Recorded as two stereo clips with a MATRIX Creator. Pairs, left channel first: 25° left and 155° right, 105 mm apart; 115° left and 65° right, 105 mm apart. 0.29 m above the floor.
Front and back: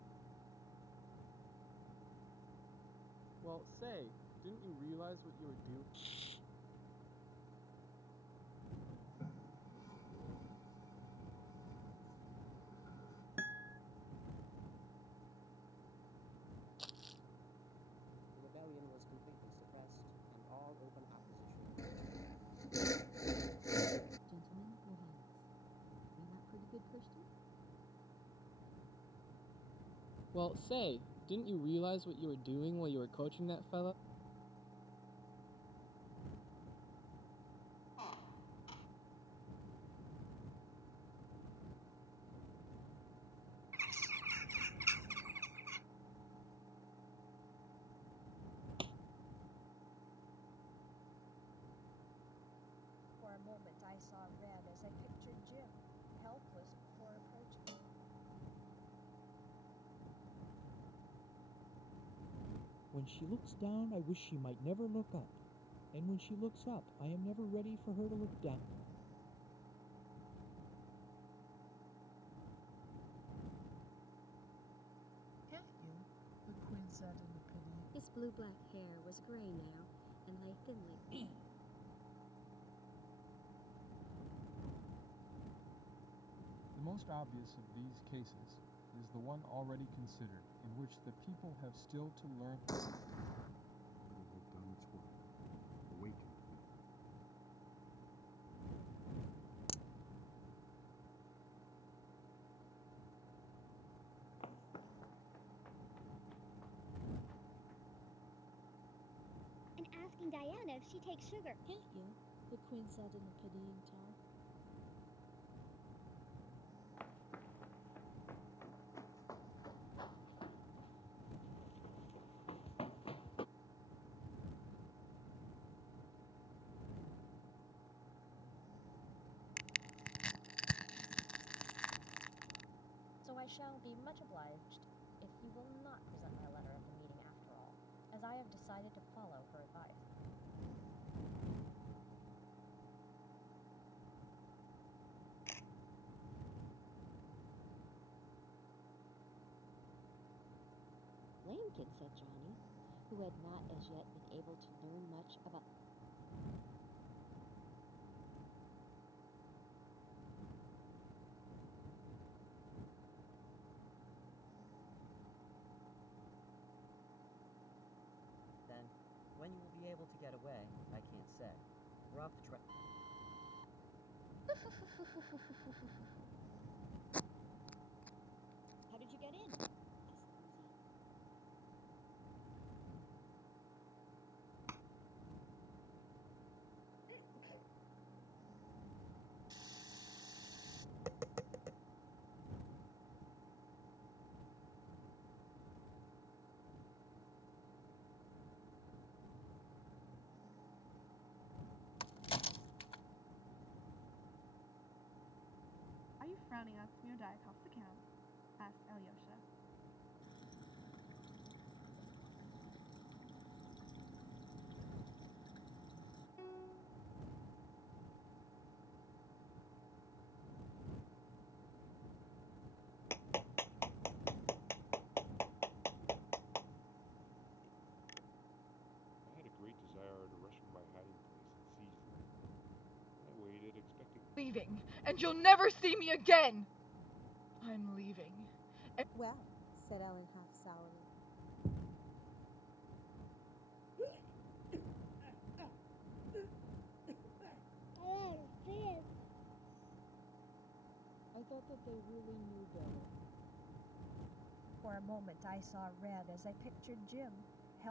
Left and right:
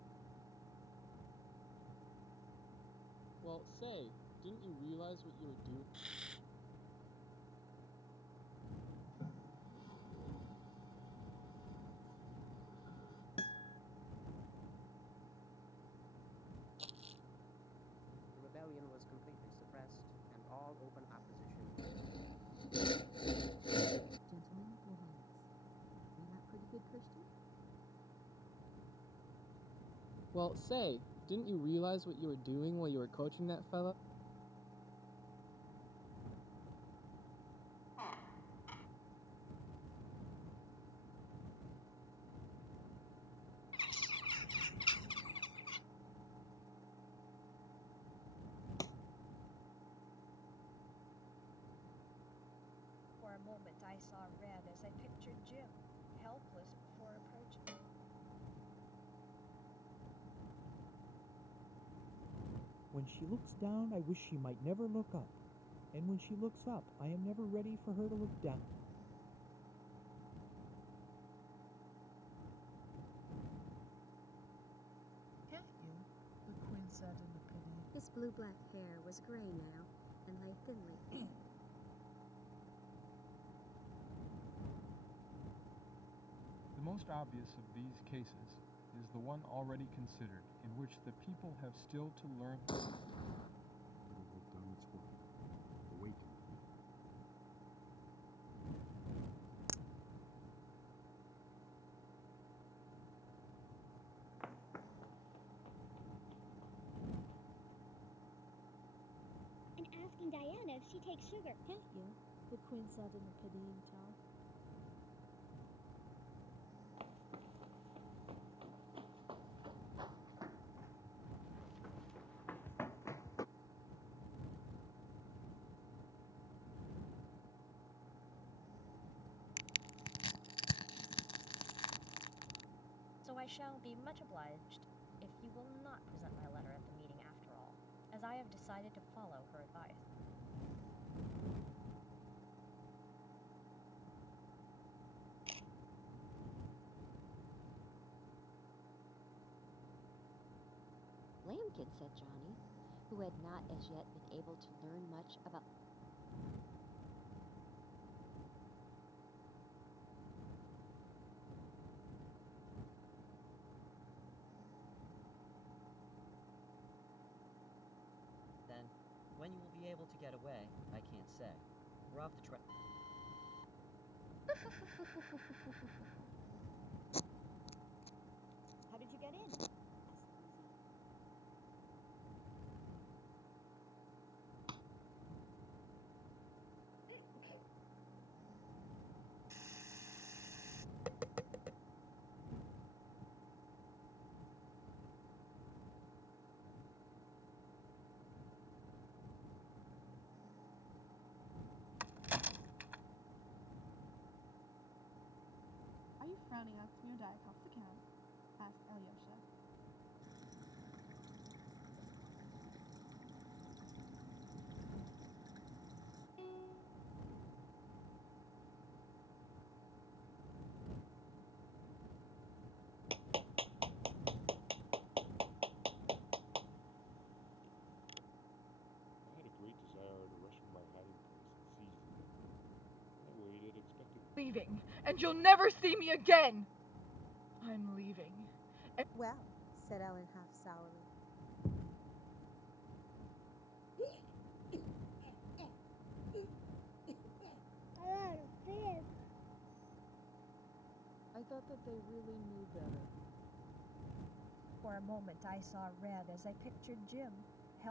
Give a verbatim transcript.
Well, say, didn't you realize what you would do? The rebellion was completely suppressed, and all open opposition. Gentlemen, your hands. Ain't that pretty good, Christian? Well, say, didn't you realize what you were doing while you were coaching that fella? For a moment I saw red as I pictured Jim, helpless before approaching. When she looks down, I wish she might never look up. And when she looks up, I am never ready for her to look down. Can't you? The queen said in a pity. His blue-black hair was gray now, and lay thinly. The most obvious of these cases is the one already considered, in which the people have still to learn. It had done its work, awakened me. I'm asking Diana if she takes sugar. Can't you? The queen said in a pitying tone. So I shall be much obliged if you will not present my letter at the meeting after all, as I have decided to follow her advice. Lambkin, said Johnny, who had not as yet been able to learn much about... Then, when you will be able to get away, I can't say. We're off the track. How did you get in? Are you frowning up your Diet Coke account? Asked Alyosha. I had a great desire to rush from my hiding place and seize you. I waited, expecting... Leaving, and you'll never see me again! I'm leaving. And well, said Ellen half sourly. I thought that they really knew better. For a moment I saw red as I pictured Jim,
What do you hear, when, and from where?
3.4 s a man speaking: 135° left
5.9 s a hiss: 15° left
9.1 s a toilet flushing: 75° left
13.4 s a guitar: 135° left
16.8 s crumpling: 70° right
18.4 s a man speaking: 170° right
21.8 s sawing: 80° left
24.3 s a woman speaking: 120° right
30.3 s a man speaking: 60° left
38.0 s a squeak: 40° left
43.7 s a bird: 140° left
48.8 s a pop: 170° left
53.2 s a woman speaking: 170° right
57.7 s a cowbell: 140° right
62.9 s a man speaking: straight ahead
75.5 s a woman speaking: 115° right
77.9 s a woman speaking: 60° left
81.1 s throat clearing: 125° right
86.8 s a man speaking: 140° right
92.7 s a gunshot: 80° left
94.1 s a man speaking: 25° right
99.7 s a crack: straight ahead
104.4 s footsteps: 10° left; by 110.7 s 120° left
109.8 s a woman speaking: 115° left
111.7 s a woman speaking: 135° right
117.0 s footsteps: 55° right; by 123.5 s 55° left
129.6 s crushing: 100° left
133.2 s a woman speaking: 25° left
145.5 s a camera shutter: 45° right
151.4 s a woman speaking: 150° right
168.7 s a man speaking: 15° left
172.7 s a flute: 160° left
174.5 s laughter: 145° right
177.1 s tape being pulled: 100° left
178.9 s a woman speaking: 135° right
184.7 s a pop: 95° right
187.1 s a sneeze: 70° left
189.5 s frying: 120° right
190.9 s tapping: 125° right
202.0 s a crack: 5° left
206.2 s a woman speaking: 85° right
210.2 s dripping: 20° right
216.4 s a piano: 85° left
223.1 s a clap: 45° right
229.3 s a man speaking: 120° left
234.4 s a shout: 35° right
239.1 s a woman speaking: 55° left
241.7 s a thud: 175° left
244.0 s a shout: 135° left
247.9 s a child speaking: straight ahead
251.3 s a woman speaking: 30° left
254.8 s a woman speaking: 110° right